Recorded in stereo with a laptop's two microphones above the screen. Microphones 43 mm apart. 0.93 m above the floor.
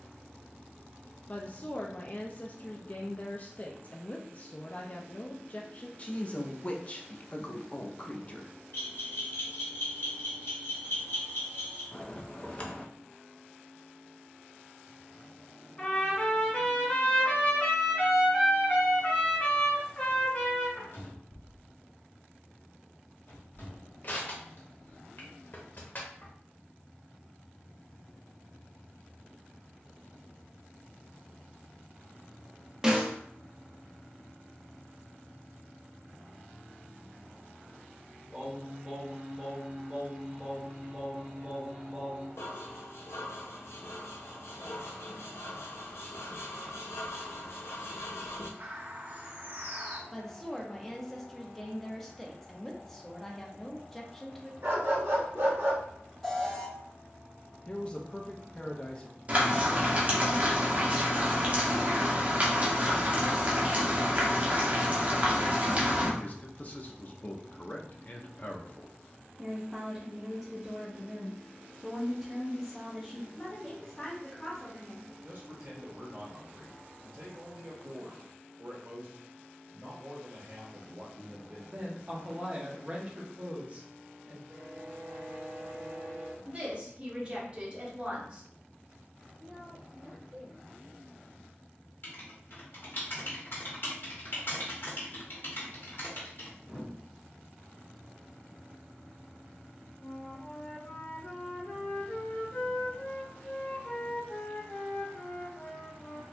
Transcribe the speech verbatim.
By the sword my ancestors gained their estates, and with the sword I have no objection. She's a witch, ugly old creature. By the sword my ancestors gained their estates, and with the sword I have no objection to it. Here was a perfect paradise of His emphasis was both correct and powerful. Mary followed him nearly to the door of the room, but when he turned, he saw that she... Mother, take the sign for the cross overhead. Just pretend that we're not hungry, and take only a quarter, or at most, not more than a half of what we have been. Then Athaliah rent her clothes, and... This he rejected at once. No, not here.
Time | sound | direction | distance
1.3 | a woman speaking | 35° left (ahead or behind) | 0.5 m
6.0 | a woman speaking | 30° left (ahead or behind) | 0.5 m
8.7 | a bell | 70° left (ahead or behind) | 2 m
11.9 | a bell | 25° left (ahead or behind) | 0.6 m
15.8 | a trumpet | 35° left (ahead or behind) | 1.3 m
20.9 | a cupboard door | 55° left (ahead or behind) | 1.3 m
24.0 | crushing | 45° left (ahead or behind) | 1.0 m
32.8 | a snare drum | 15° right (ahead or behind) | 0.8 m
38.3 | singing | 30° right (ahead or behind) | 2.0 m
42.4 | dishes clattering | 75° left (ahead or behind) | 0.6 m
48.6 | a bird | 40° right (ahead or behind) | 0.8 m
50.1 | a woman speaking | 5° left (ahead or behind) | 0.7 m
54.6 | a dog barking | 70° right (ahead or behind) | 1.8 m
56.2 | an alarm | 5° left (ahead or behind) | 1.5 m
57.7 | a man speaking | 20° left (ahead or behind) | 0.6 m
59.3 | frying | 35° right (ahead or behind) | 0.9 m
66.2 | a man speaking | 40° left (ahead or behind) | 0.5 m
69.4 | a woman speaking | 5° right (ahead or behind) | 1.3 m
73.4 | a woman speaking | 10° left (ahead or behind) | 1.4 m
75.2 | a man speaking | 60° right (ahead or behind) | 1.6 m
81.7 | a woman speaking | 30° right (ahead or behind) | 1.2 m
84.5 | a violin | 50° right (ahead or behind) | 0.8 m
86.5 | a woman speaking | 25° right (ahead or behind) | 1.5 m
89.4 | a woman speaking | 20° right (ahead or behind) | 1.6 m
92.0 | writing | 50° left (ahead or behind) | 1.6 m
96.6 | a whoosh | 5° right (ahead or behind) | 1.8 m
100.0 | a flute | 30° left (ahead or behind) | 0.6 m